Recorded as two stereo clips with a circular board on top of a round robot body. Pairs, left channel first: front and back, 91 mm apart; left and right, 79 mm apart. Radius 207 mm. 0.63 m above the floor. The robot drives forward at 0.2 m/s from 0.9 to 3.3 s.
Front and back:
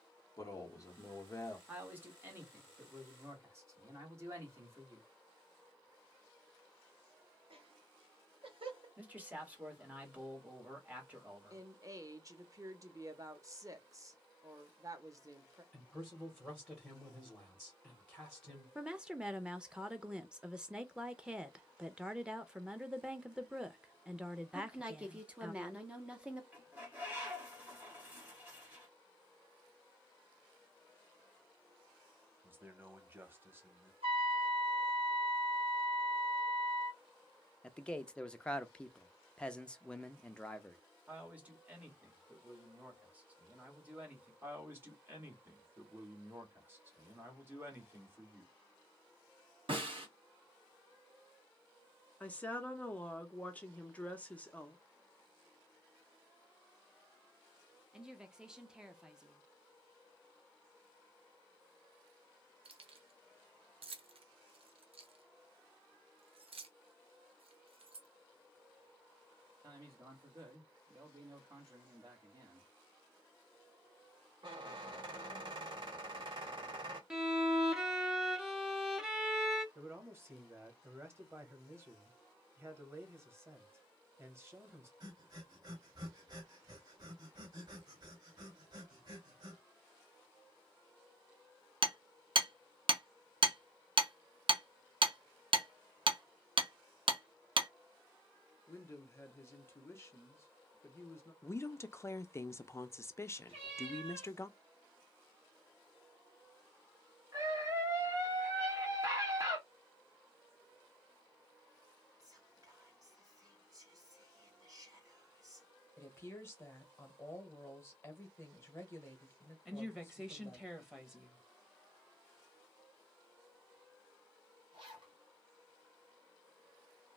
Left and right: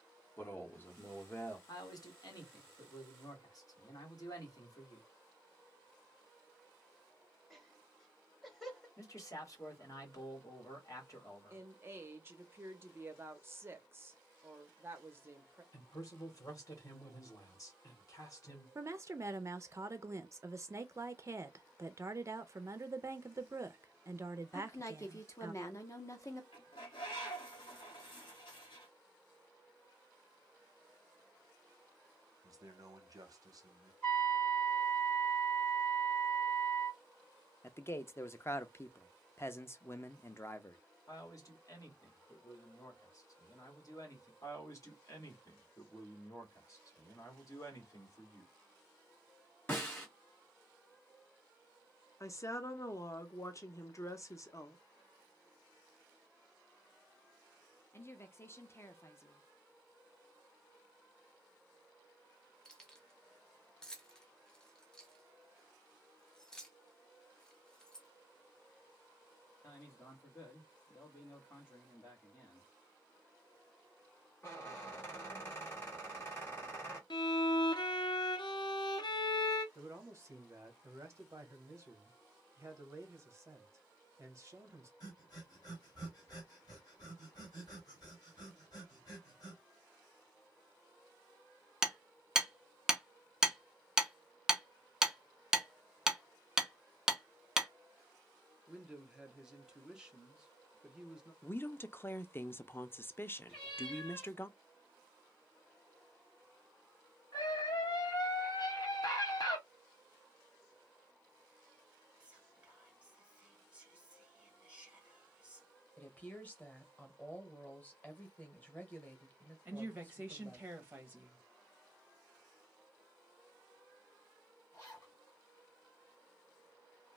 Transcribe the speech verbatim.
but all was of no avail. I always do anything that William York asks me, and I will do anything for you. Mister Sapsworth and I bowled over after Ulmer. In age, it appeared to be about six, or that was the impression. And Percival thrust at him with his lance, and cast him... For Master Meadow Mouse caught a glimpse of a snake-like head that darted out from under the bank of the brook, and darted back again. How can I give you to a man I know nothing of? Is there no injustice in this? At the gates there was a crowd of people, peasants, women, and drivers. I always do anything that William York asks me, and I will do anything. I always do anything that William York asks me, and I will do anything for you. I sat on a log watching him dress his elf. And your vexation terrifies you. Time he's gone for good. There'll be no conjuring him back again. It would almost seem that, arrested by her misery, he had delayed his ascent, and shown himself. Wyndham had his intuitions, but he was not... We don't declare things upon suspicion, do we, Mister Gump? Sometimes the things you see in the shadows. It appears that, on all worlds, everything is regulated in accordance. And your vexation terrifies you.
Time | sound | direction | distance
0.4 | a man speaking | 35° left | 1.3 m
1.7 | a man speaking | 110° left | 1.4 m
7.5 | laughter | 175° left | 1.3 m
9.0 | a man speaking | 115° left | 1.5 m
11.5 | a woman speaking | 140° right | 0.8 m
15.7 | a man speaking | 85° left | 1.4 m
18.8 | a woman speaking | 105° right | 0.6 m
24.5 | a woman speaking | 105° left | 1.0 m
26.5 | a bird | 105° left | 0.8 m
32.4 | a man speaking | 115° right | 0.9 m
34.0 | a trumpet | 165° left | 0.9 m
37.6 | a man speaking | 70° left | 0.6 m
41.1 | a man speaking | 110° left | 1.6 m
44.4 | a man speaking | 120° left | 1.6 m
49.7 | a snare drum | 160° left | 1.8 m
52.2 | a woman speaking | 65° left | 0.7 m
57.9 | a woman speaking | 105° left | 0.8 m
62.6 | keys jangling | 170° left | 0.6 m
69.6 | a man speaking | 150° left | 1.4 m
74.4 | a squeak | 150° left | 1.4 m
77.1 | a violin | 95° left | 0.7 m
79.8 | a man speaking | 125° right | 1.1 m
85.0 | breathing | 135° left | 1.5 m
91.8 | hammering | 170° right | 0.7 m
98.7 | a man speaking | 15° right | 1.2 m
101.4 | a woman speaking | 45° left | 0.5 m
103.5 | a cat meowing | 175° left | 1.1 m
107.3 | a scream | 125° left | 1.4 m
112.2 | whispering | 155° right | 1.4 m
116.0 | a woman speaking | 40° left | 1.3 m
119.7 | a woman speaking | 105° right | 1.0 m
124.7 | a zipper | 150° left | 0.7 m